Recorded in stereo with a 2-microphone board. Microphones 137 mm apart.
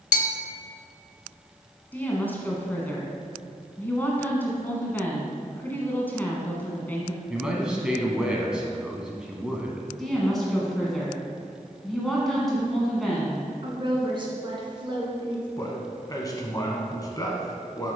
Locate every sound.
0.1 s a bell: 65° left (ahead or behind), 0.5 m
1.9 s a woman speaking: 15° left (ahead or behind), 1.4 m
7.3 s a man speaking: 5° right (ahead or behind), 1.2 m
10.0 s a woman speaking: centre (ahead or behind), 1.6 m
13.6 s a woman speaking: 35° right (ahead or behind), 1.9 m
15.6 s a man speaking: 25° left (ahead or behind), 1.3 m